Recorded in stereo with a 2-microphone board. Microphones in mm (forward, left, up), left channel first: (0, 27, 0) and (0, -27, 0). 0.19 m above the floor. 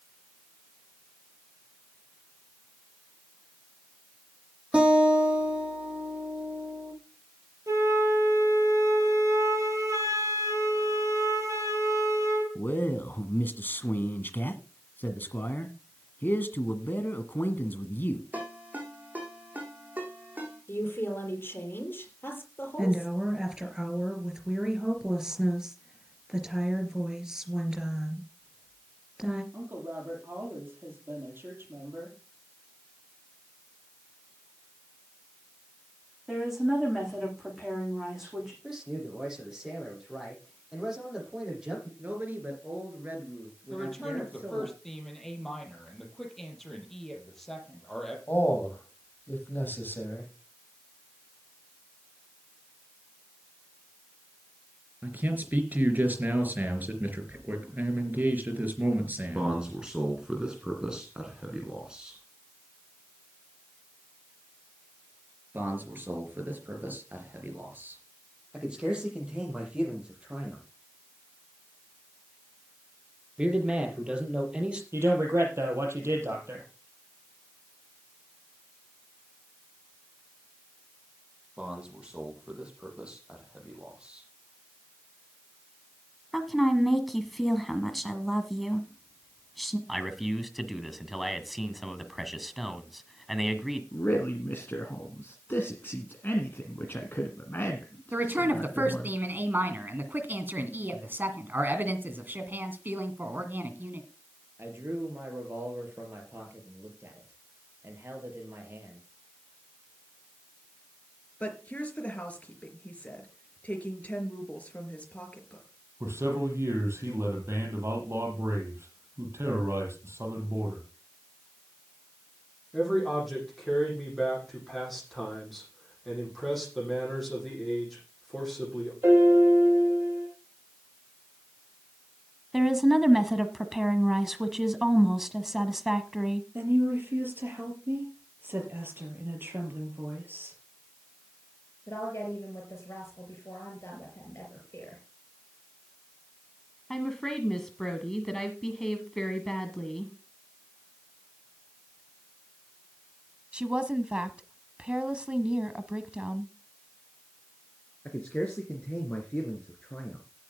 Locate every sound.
4.7 s a guitar: 20° right (ahead or behind), 9 m
7.7 s a flute: 75° right (ahead or behind), 3 m
12.6 s a man speaking: 40° left (ahead or behind), 1.6 m
18.3 s a ringtone: 30° right (ahead or behind), 7 m
20.7 s a woman speaking: 40° left (ahead or behind), 5.5 m
22.8 s a woman speaking: 15° right (ahead or behind), 3.5 m
29.5 s a woman speaking: 45° right (ahead or behind), 6 m
36.3 s a woman speaking: 5° right (ahead or behind), 9.5 m
38.6 s a man speaking: 10° right (ahead or behind), 9 m
42.0 s a man speaking: 35° right (ahead or behind), 3.5 m
43.7 s a woman speaking: 5° left (ahead or behind), 5 m
48.3 s a man speaking: 35° left (ahead or behind), 7 m
55.0 s a man speaking: 35° right (ahead or behind), 3.5 m
59.3 s a man speaking: 15° right (ahead or behind), 2.5 m
65.5 s a man speaking: 40° right (ahead or behind), 4 m
68.5 s a man speaking: 15° right (ahead or behind), 5 m
73.4 s a man speaking: 20° right (ahead or behind), 4.5 m
74.9 s a man speaking: 55° right (ahead or behind), 4.5 m
81.6 s a man speaking: 20° right (ahead or behind), 5.5 m
86.3 s a woman speaking: centre (ahead or behind), 1.3 m
89.9 s a man speaking: centre (ahead or behind), 1.6 m
93.9 s a man speaking: 40° left (ahead or behind), 1.6 m
98.1 s a woman speaking: 40° right (ahead or behind), 2 m
104.6 s a man speaking: 50° right (ahead or behind), 4.5 m
111.4 s a woman speaking: 25° left (ahead or behind), 4 m
116.0 s a man speaking: 60° right (ahead or behind), 5.5 m
122.7 s a man speaking: centre (ahead or behind), 9 m
129.0 s a piano: 45° right (ahead or behind), 4.5 m
132.5 s a woman speaking: 5° right (ahead or behind), 1.0 m
136.6 s a woman speaking: 45° right (ahead or behind), 4.5 m
141.9 s a woman speaking: 60° left (ahead or behind), 4.5 m
146.9 s a woman speaking: 10° left (ahead or behind), 1.4 m
153.5 s a woman speaking: 20° right (ahead or behind), 1.0 m
158.1 s a man speaking: 25° left (ahead or behind), 2.5 m